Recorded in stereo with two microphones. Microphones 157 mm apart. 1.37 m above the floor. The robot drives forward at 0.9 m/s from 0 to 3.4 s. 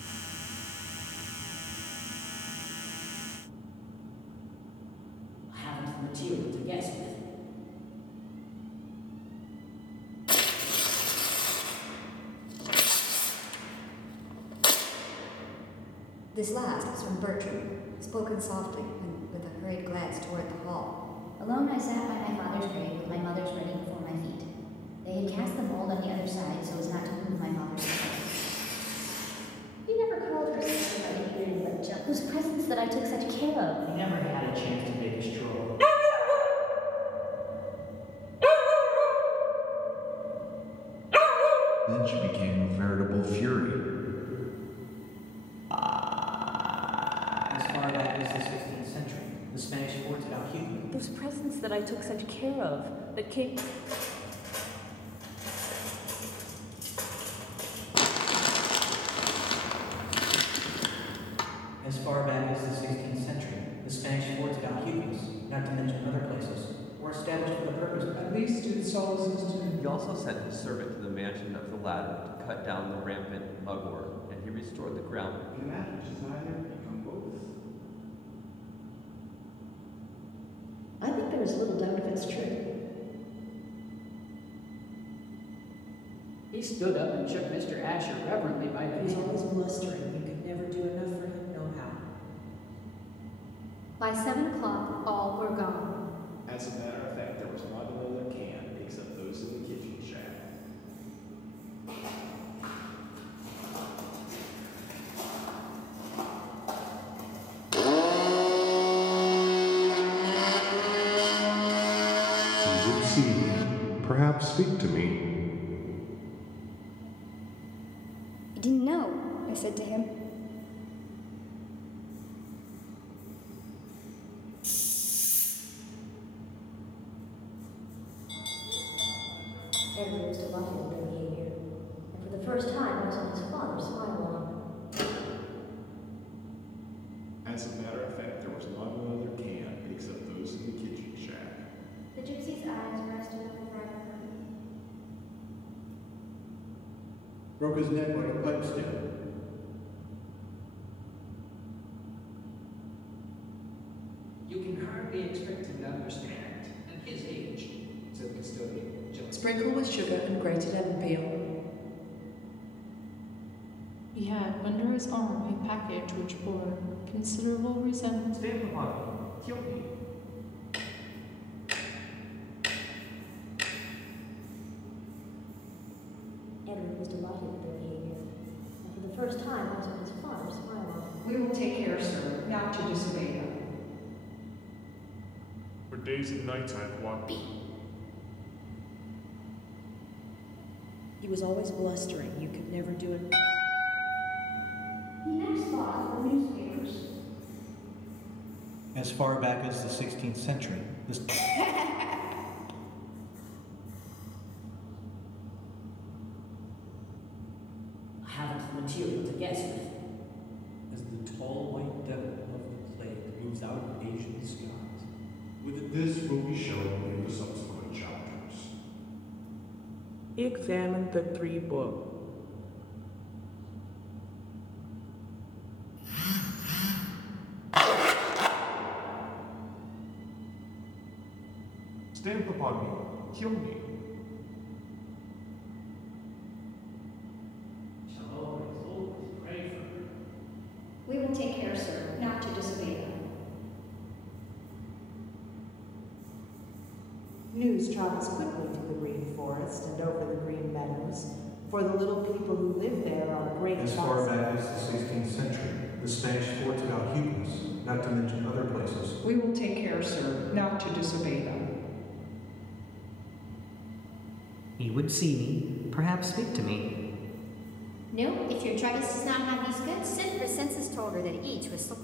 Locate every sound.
5.5 s a man speaking: 25° left (ahead or behind), 3 m
10.3 s tearing paper: 30° left (ahead or behind), 0.5 m
16.3 s a woman speaking: 30° left (ahead or behind), 1.4 m
21.4 s a woman speaking: 25° left (ahead or behind), 2.5 m
27.8 s tearing paper: 65° left (ahead or behind), 1.7 m
29.9 s a woman speaking: 80° left, 2 m
32.1 s a woman speaking: 25° right (ahead or behind), 0.8 m
33.9 s a man speaking: 35° left (ahead or behind), 3.5 m
35.8 s a dog barking: 5° left (ahead or behind), 2 m
41.9 s a man speaking: 10° left (ahead or behind), 1.5 m
45.7 s a rattle: 50° right (ahead or behind), 0.5 m
47.5 s a man speaking: 35° left (ahead or behind), 1.8 m
50.9 s a woman speaking: 15° right (ahead or behind), 0.6 m
53.6 s cutlery clinking: 25° left (ahead or behind), 1.1 m
57.9 s crumpling: 35° left (ahead or behind), 0.5 m
61.8 s a man speaking: 65° left (ahead or behind), 2.5 m
68.2 s a woman speaking: 70° left (ahead or behind), 2.5 m
69.8 s a man speaking: 5° left (ahead or behind), 1.1 m
75.4 s a man speaking: 20° right (ahead or behind), 3 m
81.0 s a woman speaking: 55° left (ahead or behind), 1.6 m
86.5 s a man speaking: 20° left (ahead or behind), 1.3 m
88.9 s a woman speaking: 25° left (ahead or behind), 2 m
94.0 s a woman speaking: 25° left (ahead or behind), 1.1 m
96.5 s a man speaking: 25° left (ahead or behind), 1.0 m
101.9 s footsteps: 30° left (ahead or behind), 3.5 m; by 107.6 s 45° left (ahead or behind), 3 m
107.7 s a blender: 30° left (ahead or behind), 0.6 m
112.7 s a man speaking: 15° left (ahead or behind), 0.6 m
118.6 s a woman speaking: 35° left (ahead or behind), 0.5 m
124.6 s a hiss: 10° left (ahead or behind), 1.0 m
128.3 s a bell: 35° left (ahead or behind), 0.8 m
129.9 s a woman speaking: 35° left (ahead or behind), 2 m
134.9 s a microwave: 75° left (ahead or behind), 0.9 m
137.4 s a man speaking: 20° right (ahead or behind), 1.6 m
142.2 s a woman speaking: 85° left, 2.5 m
147.6 s a man speaking: 85° left, 1.8 m
154.5 s a man speaking: 5° right (ahead or behind), 3.5 m
159.3 s a woman speaking: 85° left, 1.0 m
164.2 s a woman speaking: 40° left (ahead or behind), 0.7 m
168.3 s a man speaking: 20° left (ahead or behind), 2 m
170.7 s ticking: 10° right (ahead or behind), 1.1 m
176.7 s a woman speaking: 45° left (ahead or behind), 1.3 m
181.2 s a woman speaking: 70° left (ahead or behind), 2.5 m
185.9 s a man speaking: centre (ahead or behind), 0.9 m
187.3 s whispering: 65° left (ahead or behind), 1.2 m
191.2 s a woman speaking: 60° left (ahead or behind), 0.6 m
193.3 s a piano: 85° left, 2 m
195.2 s a woman speaking: centre (ahead or behind), 3 m
198.9 s a man speaking: 50° right (ahead or behind), 0.6 m
201.3 s laughter: 45° left (ahead or behind), 0.6 m
208.2 s a man speaking: 10° left (ahead or behind), 2.5 m
210.9 s a man speaking: 65° left (ahead or behind), 1.3 m
215.9 s a man speaking: 50° left (ahead or behind), 3 m
220.4 s a woman speaking: 10° right (ahead or behind), 0.5 m
226.0 s a phone buzzing: 55° left (ahead or behind), 0.6 m
227.7 s a zipper: centre (ahead or behind), 0.6 m
232.2 s a man speaking: 25° right (ahead or behind), 1.0 m
238.1 s a man speaking: 75° left (ahead or behind), 3.5 m
241.1 s a woman speaking: 65° left (ahead or behind), 3.5 m
247.5 s a woman speaking: 40° left (ahead or behind), 1.2 m
253.8 s a man speaking: 50° left (ahead or behind), 3 m
259.2 s a woman speaking: 70° left (ahead or behind), 1.3 m
264.8 s a man speaking: 10° right (ahead or behind), 0.8 m
268.1 s a woman speaking: 55° left (ahead or behind), 1.3 m
270.4 s a woman speaking: 10° right (ahead or behind), 0.6 m